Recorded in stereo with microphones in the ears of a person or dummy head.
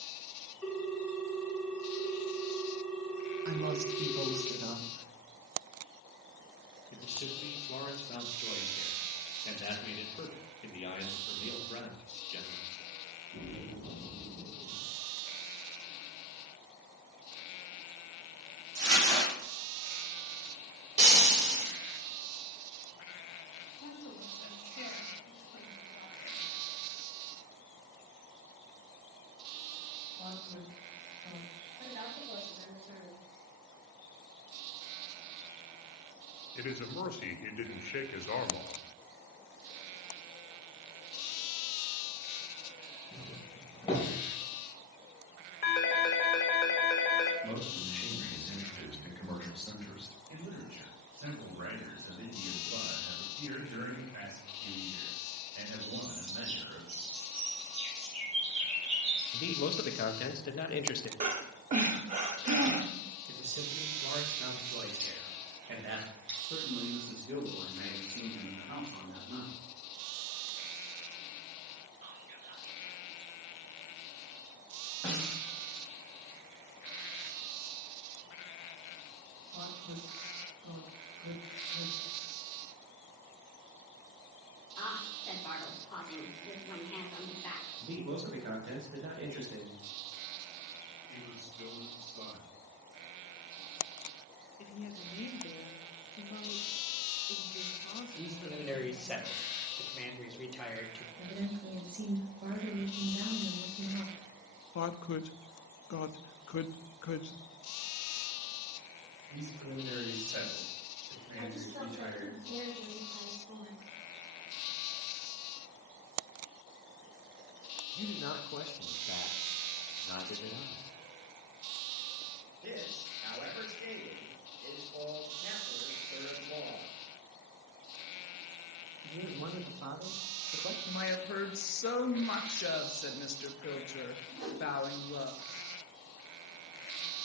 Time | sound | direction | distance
0.6 | a ringtone | 5° right (ahead or behind) | 1.3 m
3.5 | a woman speaking | 50° right (ahead or behind) | 1.1 m
6.9 | a man speaking | 35° left (ahead or behind) | 1.4 m
13.3 | a splash | 60° right (ahead or behind) | 3.5 m
18.8 | crumpling | 85° right | 3.5 m
21.0 | frying | 40° right (ahead or behind) | 2 m
23.8 | a woman speaking | 55° left (ahead or behind) | 1.8 m
30.2 | a woman speaking | 35° right (ahead or behind) | 4 m
31.8 | a woman speaking | 40° right (ahead or behind) | 2.5 m
36.5 | a man speaking | 55° left (ahead or behind) | 0.8 m
43.1 | a doorbell | 20° left (ahead or behind) | 2.5 m
45.6 | a phone ringing | 55° left (ahead or behind) | 1.2 m
47.4 | a man speaking | 5° left (ahead or behind) | 2.5 m
50.3 | a man speaking | 75° right (ahead or behind) | 3.5 m
55.8 | a bird | 40° right (ahead or behind) | 2.5 m
59.3 | a man speaking | 50° left (ahead or behind) | 0.8 m
61.2 | breathing | 35° right (ahead or behind) | 0.7 m
63.3 | a man speaking | 70° right (ahead or behind) | 1.8 m
65.0 | chewing | 40° right (ahead or behind) | 3 m
66.5 | a man speaking | 50° right (ahead or behind) | 1.6 m
72.0 | whispering | 50° right (ahead or behind) | 1.4 m
75.0 | a snare drum | 5° left (ahead or behind) | 2.5 m
79.5 | a woman speaking | 80° right | 2.5 m
84.8 | a woman speaking | 5° left (ahead or behind) | 3 m
87.8 | a man speaking | 65° right (ahead or behind) | 1.9 m
91.1 | a man speaking | 60° right (ahead or behind) | 4 m
94.6 | a woman speaking | 45° left (ahead or behind) | 0.6 m
98.2 | a man speaking | 5° right (ahead or behind) | 1.2 m
101.2 | a woman speaking | 55° right (ahead or behind) | 2 m
104.8 | a woman speaking | 70° left (ahead or behind) | 0.5 m
109.3 | a man speaking | 80° right | 4 m
111.4 | a woman speaking | 45° right (ahead or behind) | 2 m
118.0 | a man speaking | 65° left (ahead or behind) | 0.7 m
122.6 | a man speaking | 50° right (ahead or behind) | 2 m
129.0 | a man speaking | 70° right (ahead or behind) | 1.0 m
130.9 | a woman speaking | 60° left (ahead or behind) | 0.8 m
134.3 | a whoosh | 75° right (ahead or behind) | 1.9 m